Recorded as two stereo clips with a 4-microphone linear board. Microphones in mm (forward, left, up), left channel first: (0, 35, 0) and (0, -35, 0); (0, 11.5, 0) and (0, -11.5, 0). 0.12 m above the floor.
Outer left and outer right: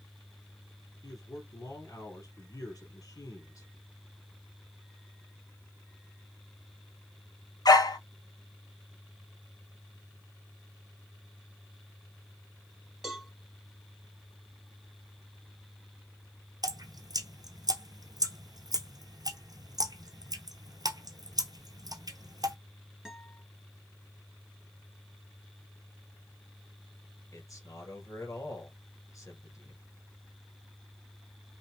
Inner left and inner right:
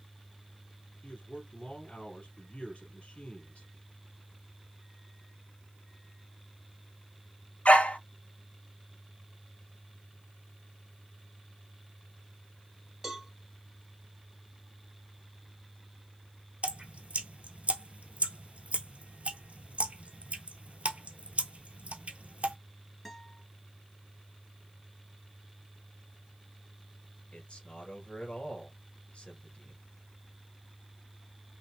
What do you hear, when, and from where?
1.0 s a man speaking: 55° left (ahead or behind), 3 m
7.7 s a dog barking: 70° left (ahead or behind), 0.8 m
13.0 s a cowbell: 5° right (ahead or behind), 3 m
16.6 s dripping: 65° right (ahead or behind), 1.0 m
23.1 s a guitar: 10° right (ahead or behind), 2 m
27.3 s a man speaking: 45° left (ahead or behind), 2.5 m